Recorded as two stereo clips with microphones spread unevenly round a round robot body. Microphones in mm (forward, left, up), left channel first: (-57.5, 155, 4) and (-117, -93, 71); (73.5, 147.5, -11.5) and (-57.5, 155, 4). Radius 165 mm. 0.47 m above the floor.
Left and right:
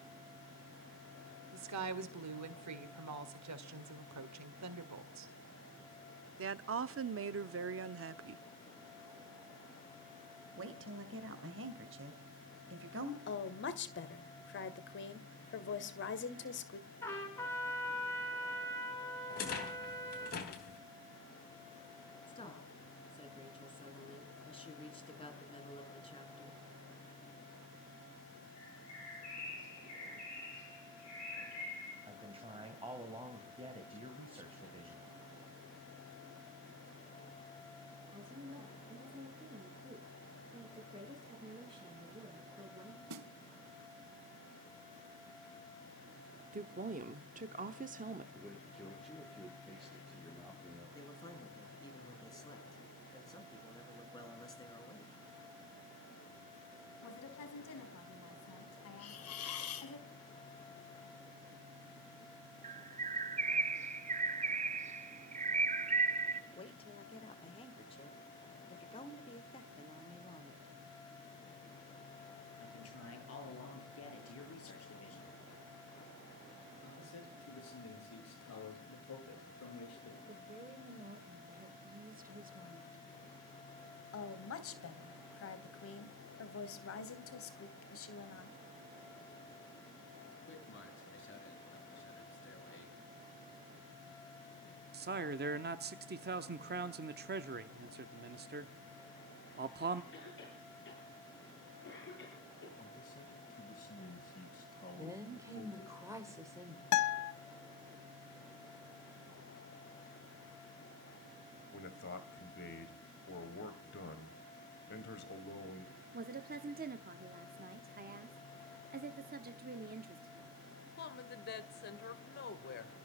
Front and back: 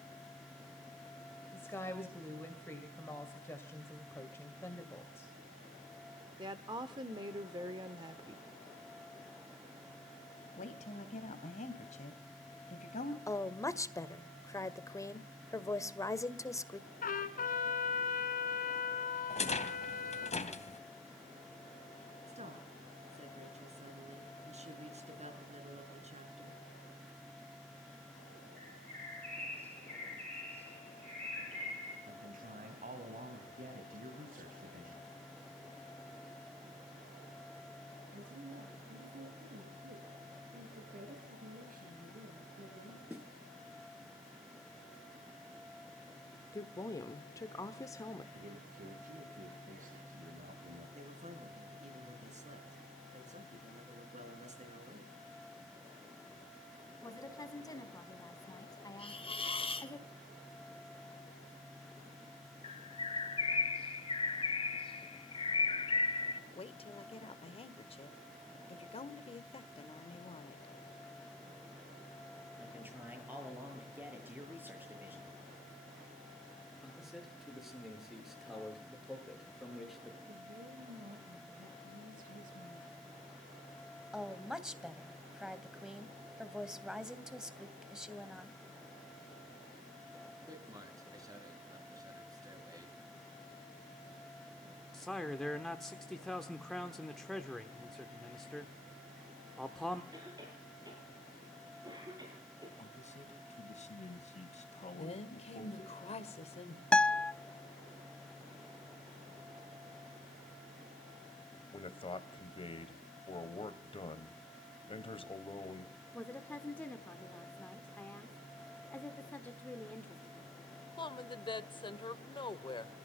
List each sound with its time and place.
1.5 s a woman speaking: 80° right, 2 m
6.4 s a woman speaking: 130° right, 0.8 m
10.6 s a woman speaking: 50° right, 2.5 m
13.3 s a woman speaking: 55° left, 1.8 m
17.0 s a trumpet: 5° right, 2.5 m
19.3 s a rattle: 25° left, 2.5 m
22.3 s a woman speaking: 145° left, 6 m
28.6 s a bird: 75° left, 8.5 m
32.1 s a man speaking: 175° right, 3.5 m
38.1 s a woman speaking: 175° right, 6 m
43.1 s a snare drum: 100° right, 0.9 m
46.5 s a woman speaking: 40° right, 0.9 m
48.3 s a man speaking: 165° left, 8 m
51.0 s a man speaking: 150° left, 6 m
57.0 s a woman speaking: 55° left, 4 m
59.0 s a hiss: 45° left, 2.5 m
62.6 s a bird: 30° right, 0.8 m
66.5 s a woman speaking: 20° left, 1.4 m
72.6 s a man speaking: 100° left, 9 m
76.8 s a man speaking: 90° left, 9.5 m
80.3 s a woman speaking: 165° right, 2.5 m
84.1 s a woman speaking: 90° left, 3 m
90.5 s a man speaking: 115° left, 6.5 m
94.9 s a man speaking: 75° right, 0.9 m
100.1 s a cough: 115° left, 9 m
102.8 s a man speaking: 20° left, 4 m
105.0 s a woman speaking: 15° right, 2.0 m
106.9 s a guitar: 80° left, 0.9 m
111.7 s a man speaking: 35° left, 2.5 m
116.1 s a woman speaking: 60° right, 1.2 m
121.0 s a woman speaking: 40° left, 1.4 m